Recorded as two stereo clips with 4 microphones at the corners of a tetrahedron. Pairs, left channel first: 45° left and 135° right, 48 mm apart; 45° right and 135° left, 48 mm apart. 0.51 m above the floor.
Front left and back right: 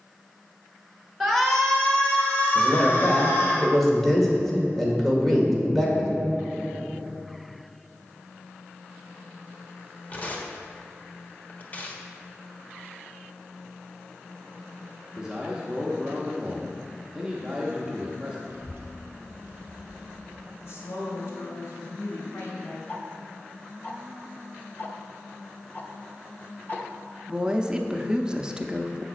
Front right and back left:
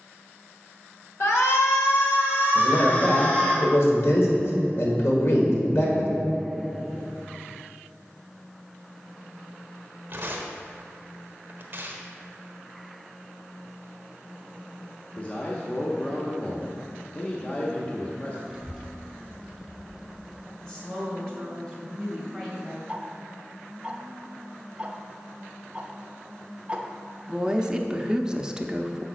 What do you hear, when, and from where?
1.2 s a shout: 50° right, 2 m; by 3.5 s 25° left, 2.5 m
2.5 s a man speaking: 45° right, 2 m
10.1 s tearing paper: 95° left, 1.3 m
15.2 s a man speaking: 70° right, 1.0 m
18.5 s a child speaking: 120° right, 0.7 m
20.6 s a woman speaking: 35° left, 2.5 m
22.9 s ticking: 75° left, 0.9 m
27.3 s a woman speaking: straight behind, 0.7 m